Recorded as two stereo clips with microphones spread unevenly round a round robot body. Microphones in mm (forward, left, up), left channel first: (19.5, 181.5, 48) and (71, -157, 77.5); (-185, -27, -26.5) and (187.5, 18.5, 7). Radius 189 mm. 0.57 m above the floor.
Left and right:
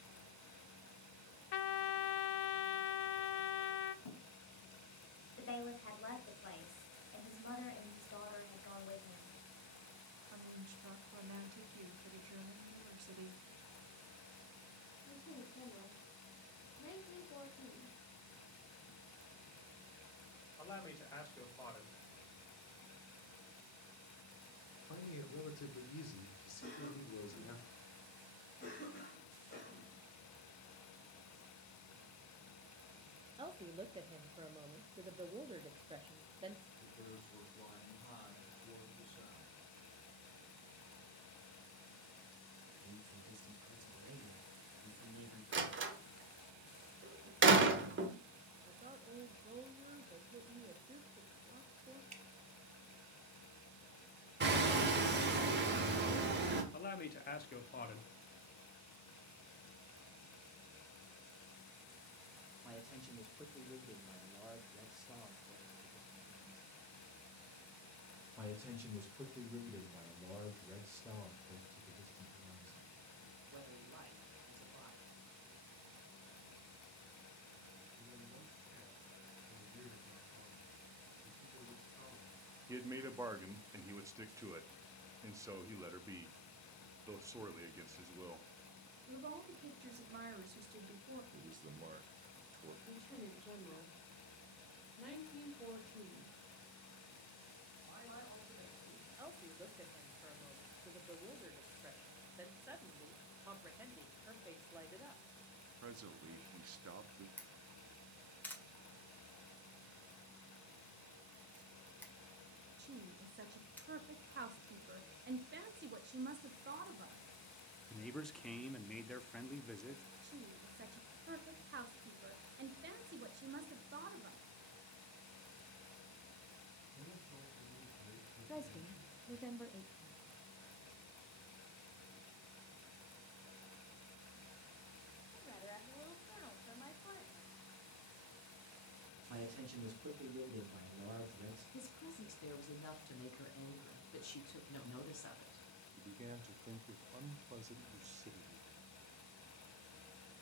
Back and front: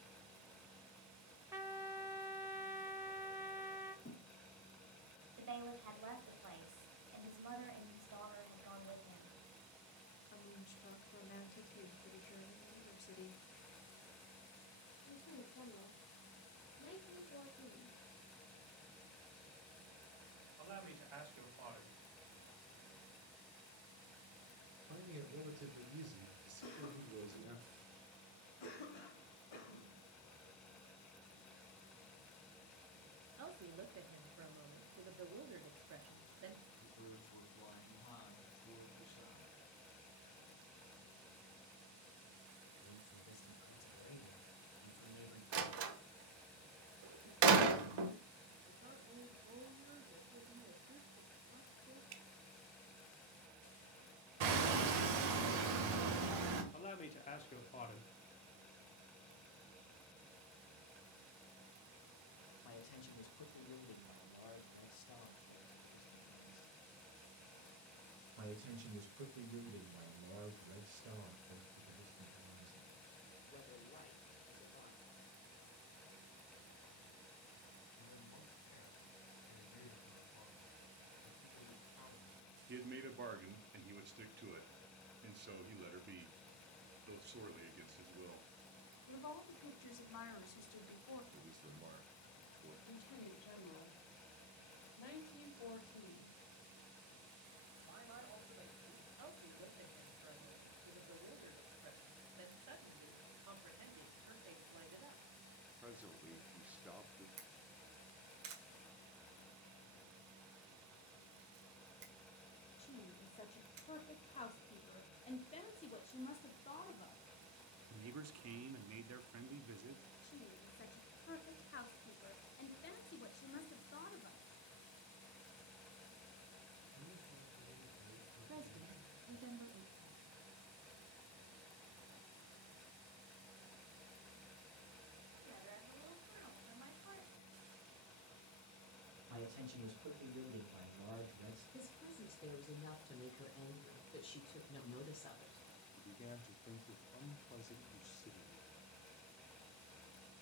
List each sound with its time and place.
1.5 s a trumpet: 90° left, 0.6 m
4.0 s a thud: 120° left, 1.8 m
5.4 s a woman speaking: 50° left, 2.5 m
10.3 s a woman speaking: 120° right, 1.1 m
15.1 s a woman speaking: 135° left, 1.6 m
20.6 s a man speaking: 20° left, 2.5 m
24.9 s a man speaking: 60° left, 1.4 m
26.6 s a cough: 165° left, 3 m
33.4 s a woman speaking: 10° right, 0.6 m
36.8 s a man speaking: 175° left, 3 m
42.6 s a man speaking: 130° right, 1.4 m
45.5 s a door slam: 20° right, 1.2 m
48.7 s a woman speaking: 40° right, 0.8 m
52.1 s dripping: 15° right, 1.0 m
54.4 s hammering: 20° right, 1.5 m
56.7 s a man speaking: 135° left, 0.8 m
62.6 s a man speaking: 175° right, 1.1 m
68.4 s a man speaking: 5° left, 1.8 m
73.5 s a man speaking: 115° right, 1.5 m
78.0 s a man speaking: 140° right, 1.8 m
82.7 s a man speaking: straight ahead, 0.8 m
89.1 s a woman speaking: 145° right, 1.2 m
91.3 s a man speaking: 40° right, 0.7 m
92.8 s a woman speaking: 175° right, 2 m
97.8 s a man speaking: 35° right, 3 m
99.2 s a woman speaking: 5° left, 1.4 m
105.8 s a man speaking: 85° right, 0.7 m
107.4 s a camera shutter: 15° left, 1.8 m
112.8 s a woman speaking: 120° right, 1.1 m
117.9 s a man speaking: 20° left, 0.6 m
120.2 s a woman speaking: 130° right, 0.9 m
127.0 s a man speaking: 25° left, 3.5 m
128.5 s a woman speaking: 20° left, 0.6 m
135.3 s a woman speaking: 35° left, 1.4 m
139.3 s a man speaking: 35° right, 1.6 m
141.7 s a woman speaking: 120° left, 1.3 m
146.0 s a man speaking: 140° right, 0.6 m